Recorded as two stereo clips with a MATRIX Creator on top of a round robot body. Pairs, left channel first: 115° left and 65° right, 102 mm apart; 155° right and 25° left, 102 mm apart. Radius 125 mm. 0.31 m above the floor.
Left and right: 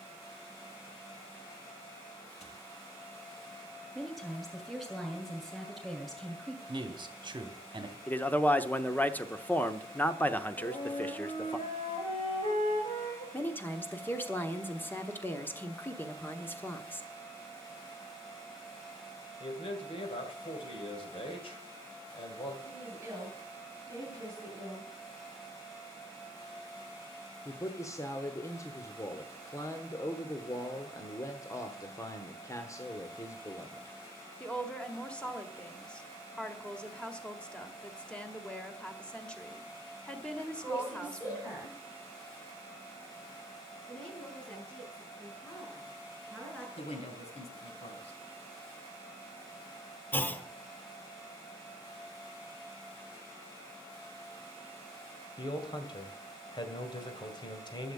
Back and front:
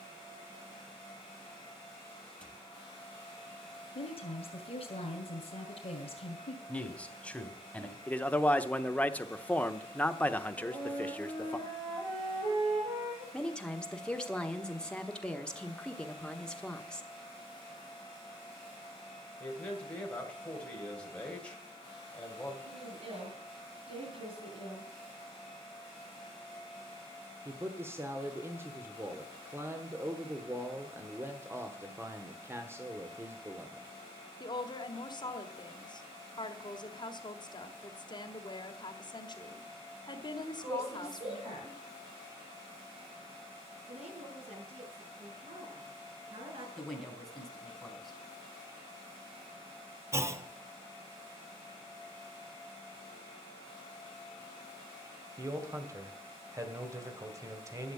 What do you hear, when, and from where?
2.4 s a squeak: 120° left, 6 m
4.0 s a woman speaking: 160° right, 3 m
6.7 s a man speaking: 80° right, 1.5 m
8.1 s a man speaking: 155° left, 1.0 m
10.6 s a flute: 65° left, 5.5 m
13.3 s a woman speaking: 135° left, 1.5 m
19.4 s a man speaking: 125° left, 2.5 m
22.6 s a woman speaking: straight ahead, 7 m
27.4 s a man speaking: 75° left, 1.4 m
34.4 s a woman speaking: 170° right, 1.9 m
40.4 s a woman speaking: 10° left, 8 m
43.9 s a woman speaking: 35° left, 6.5 m
46.8 s a woman speaking: 115° left, 3.5 m
50.1 s a clunk: 55° left, 1.4 m
55.4 s a man speaking: 75° left, 2.5 m